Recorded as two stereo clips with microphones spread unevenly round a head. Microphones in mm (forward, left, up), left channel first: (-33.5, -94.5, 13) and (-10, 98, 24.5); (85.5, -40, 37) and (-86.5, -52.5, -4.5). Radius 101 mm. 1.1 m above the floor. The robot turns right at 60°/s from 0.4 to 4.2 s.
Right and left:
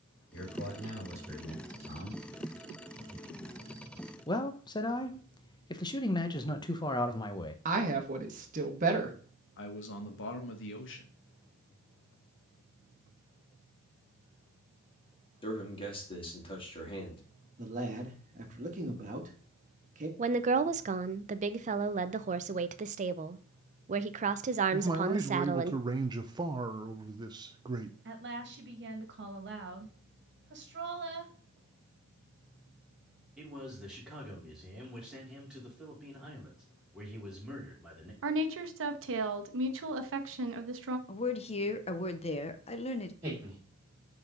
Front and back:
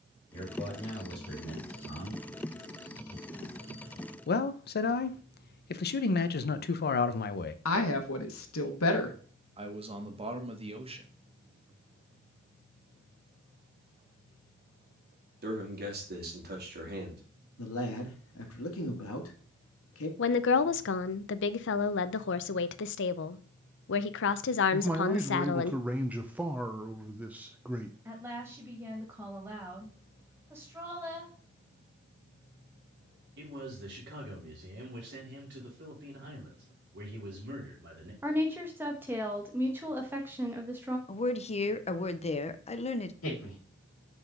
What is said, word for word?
Your part now, whispered Ned. Tom? Well, said I, if the shooting match is not too far out of my way. I have what is still better. I was on the bottom of the ocean. Durham guessed this and touched her hand. The lad, after looking about, came... When the girl was gone, the big fellow led the horse away to the stable, where he crossed his arms my upon the saddle and... to range afar over this great... At last she began to call aloud, Estralla! It was the Chicago Museum which sent him to the Philippine Islands, where he was murdered by the... Our natures dovetailed, mutual affection of the strong... A word here, a word there, I learned it. Help me.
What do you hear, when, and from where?
0.3 s a man speaking: 65° right, 4 m; by 2.2 s 40° left, 4 m
4.3 s a man speaking: 30° right, 0.7 m
7.7 s a woman speaking: 30° left, 1.2 m
9.6 s a man speaking: 120° right, 1.5 m
15.4 s a man speaking: 160° right, 2.5 m
17.6 s a man speaking: 25° left, 1.5 m
20.2 s a woman speaking: 30° left, 0.5 m
24.7 s a man speaking: 140° left, 0.6 m
28.1 s a woman speaking: 110° left, 1.9 m
33.4 s a man speaking: 170° left, 3.5 m
38.2 s a woman speaking: 105° left, 1.1 m
41.1 s a woman speaking: 50° right, 0.8 m
43.2 s a man speaking: 10° left, 2.5 m